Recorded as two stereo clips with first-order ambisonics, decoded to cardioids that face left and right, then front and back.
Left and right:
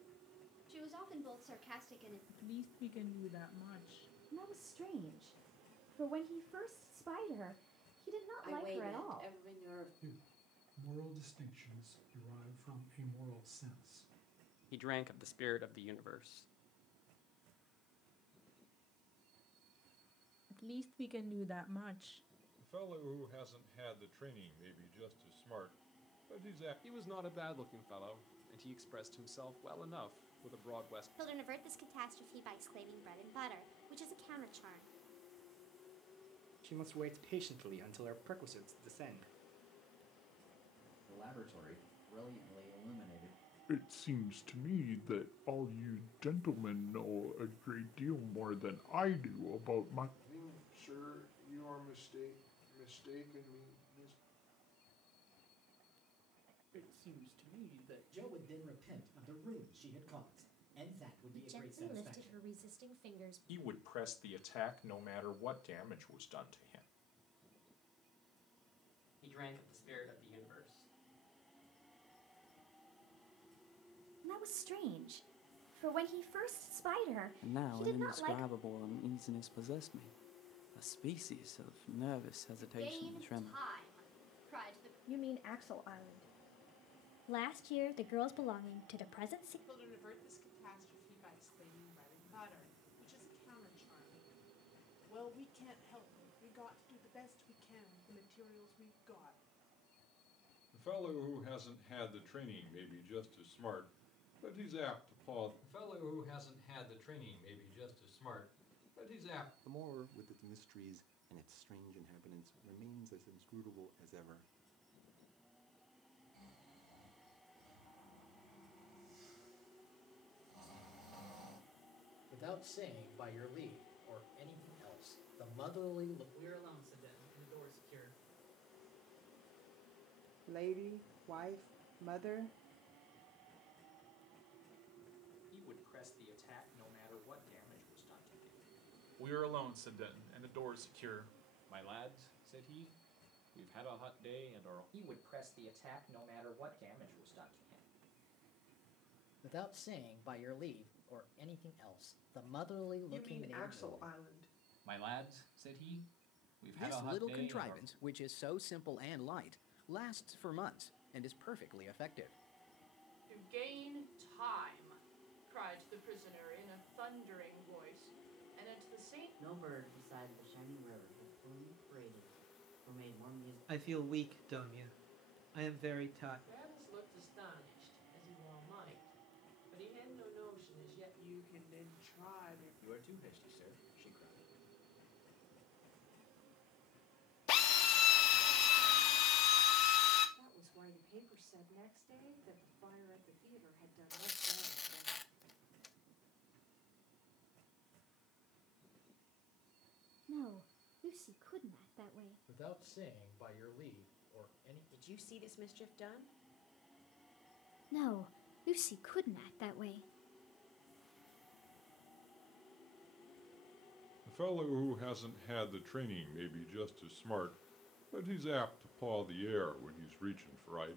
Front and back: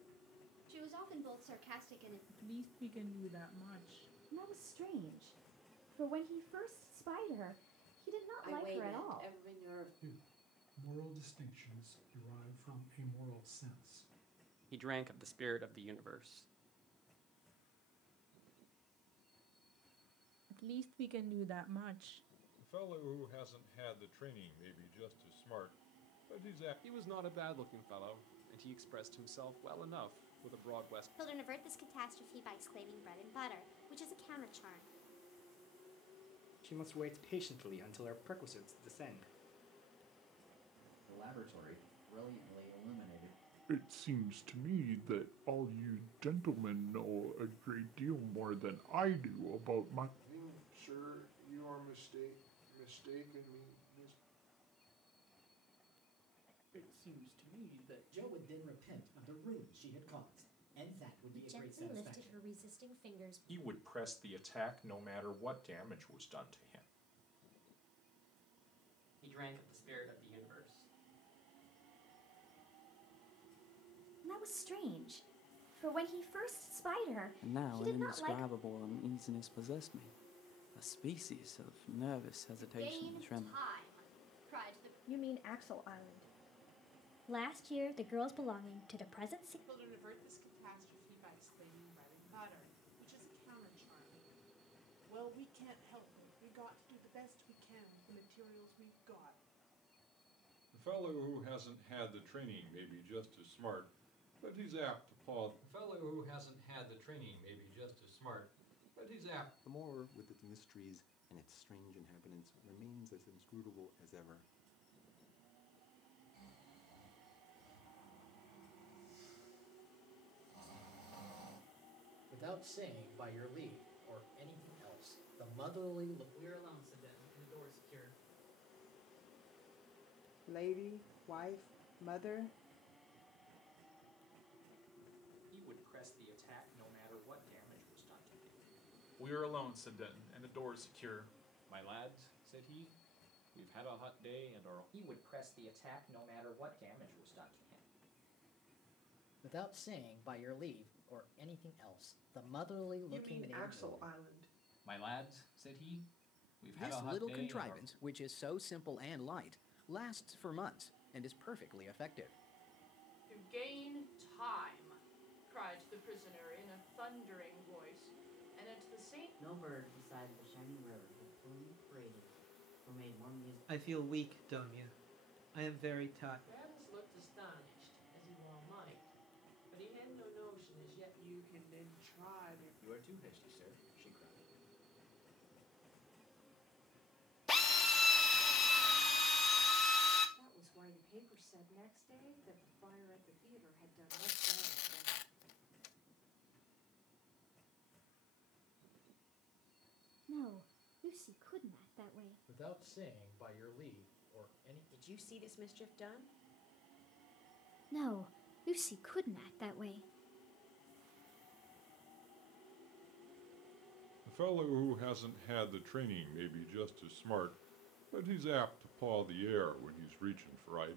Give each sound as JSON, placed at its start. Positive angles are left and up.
{"t": 0.7, "sound": "a woman speaking", "azimuth_deg": 180, "distance_m": 2.5}
{"t": 2.3, "sound": "a woman speaking", "azimuth_deg": 105, "distance_m": 2.0}
{"t": 4.3, "sound": "a woman speaking", "azimuth_deg": -160, "distance_m": 0.9}
{"t": 8.4, "sound": "a woman speaking", "azimuth_deg": -155, "distance_m": 5.0}
{"t": 10.0, "sound": "a man speaking", "azimuth_deg": -155, "distance_m": 4.0}
{"t": 14.7, "sound": "a man speaking", "azimuth_deg": 110, "distance_m": 0.7}
{"t": 20.5, "sound": "a woman speaking", "azimuth_deg": 180, "distance_m": 0.7}
{"t": 22.6, "sound": "a man speaking", "azimuth_deg": -20, "distance_m": 0.9}
{"t": 26.8, "sound": "a man speaking", "azimuth_deg": 175, "distance_m": 0.9}
{"t": 31.2, "sound": "a woman speaking", "azimuth_deg": -50, "distance_m": 1.0}
{"t": 36.6, "sound": "a man speaking", "azimuth_deg": -65, "distance_m": 1.2}
{"t": 41.1, "sound": "a man speaking", "azimuth_deg": -170, "distance_m": 2.5}
{"t": 43.7, "sound": "a man speaking", "azimuth_deg": 145, "distance_m": 0.7}
{"t": 50.2, "sound": "a man speaking", "azimuth_deg": 165, "distance_m": 4.5}
{"t": 56.7, "sound": "a man speaking", "azimuth_deg": -125, "distance_m": 2.0}
{"t": 58.1, "sound": "a man speaking", "azimuth_deg": -160, "distance_m": 4.0}
{"t": 61.3, "sound": "a woman speaking", "azimuth_deg": -130, "distance_m": 1.9}
{"t": 63.5, "sound": "a man speaking", "azimuth_deg": 100, "distance_m": 1.8}
{"t": 69.2, "sound": "a man speaking", "azimuth_deg": 130, "distance_m": 3.5}
{"t": 74.2, "sound": "a woman speaking", "azimuth_deg": -105, "distance_m": 1.5}
{"t": 77.4, "sound": "a man speaking", "azimuth_deg": 55, "distance_m": 0.7}
{"t": 82.6, "sound": "a woman speaking", "azimuth_deg": -165, "distance_m": 3.5}
{"t": 85.1, "sound": "a woman speaking", "azimuth_deg": 50, "distance_m": 0.9}
{"t": 87.3, "sound": "a woman speaking", "azimuth_deg": 85, "distance_m": 1.2}
{"t": 89.7, "sound": "a woman speaking", "azimuth_deg": 155, "distance_m": 3.5}
{"t": 95.1, "sound": "a woman speaking", "azimuth_deg": 165, "distance_m": 3.0}
{"t": 100.7, "sound": "a man speaking", "azimuth_deg": 145, "distance_m": 2.5}
{"t": 105.6, "sound": "a man speaking", "azimuth_deg": 145, "distance_m": 5.0}
{"t": 109.7, "sound": "a man speaking", "azimuth_deg": -55, "distance_m": 1.0}
{"t": 116.3, "sound": "snoring", "azimuth_deg": -150, "distance_m": 5.5}
{"t": 122.3, "sound": "a man speaking", "azimuth_deg": 125, "distance_m": 3.0}
{"t": 126.3, "sound": "a man speaking", "azimuth_deg": -100, "distance_m": 5.0}
{"t": 130.5, "sound": "a woman speaking", "azimuth_deg": -50, "distance_m": 0.8}
{"t": 135.5, "sound": "a man speaking", "azimuth_deg": 135, "distance_m": 4.0}
{"t": 139.2, "sound": "a man speaking", "azimuth_deg": -75, "distance_m": 1.9}
{"t": 141.7, "sound": "a man speaking", "azimuth_deg": -135, "distance_m": 1.7}
{"t": 144.9, "sound": "a man speaking", "azimuth_deg": -135, "distance_m": 2.0}
{"t": 149.4, "sound": "a man speaking", "azimuth_deg": 60, "distance_m": 1.0}
{"t": 153.1, "sound": "a woman speaking", "azimuth_deg": 140, "distance_m": 3.5}
{"t": 154.8, "sound": "a man speaking", "azimuth_deg": -80, "distance_m": 2.5}
{"t": 156.8, "sound": "a man speaking", "azimuth_deg": 70, "distance_m": 0.5}
{"t": 163.3, "sound": "a woman speaking", "azimuth_deg": -95, "distance_m": 4.5}
{"t": 169.4, "sound": "a man speaking", "azimuth_deg": -105, "distance_m": 5.0}
{"t": 173.7, "sound": "a man speaking", "azimuth_deg": -140, "distance_m": 1.4}
{"t": 176.5, "sound": "a woman speaking", "azimuth_deg": -130, "distance_m": 6.0}
{"t": 181.2, "sound": "a woman speaking", "azimuth_deg": 135, "distance_m": 3.0}
{"t": 182.8, "sound": "a man speaking", "azimuth_deg": 70, "distance_m": 2.0}
{"t": 187.5, "sound": "a drill", "azimuth_deg": 85, "distance_m": 1.9}
{"t": 190.4, "sound": "a woman speaking", "azimuth_deg": -105, "distance_m": 4.5}
{"t": 194.1, "sound": "tearing paper", "azimuth_deg": 15, "distance_m": 0.6}
{"t": 200.3, "sound": "a woman speaking", "azimuth_deg": -145, "distance_m": 0.8}
{"t": 202.5, "sound": "a man speaking", "azimuth_deg": 60, "distance_m": 1.6}
{"t": 204.9, "sound": "a woman speaking", "azimuth_deg": 60, "distance_m": 1.6}
{"t": 207.9, "sound": "a woman speaking", "azimuth_deg": 90, "distance_m": 0.8}
{"t": 214.3, "sound": "a man speaking", "azimuth_deg": 180, "distance_m": 0.7}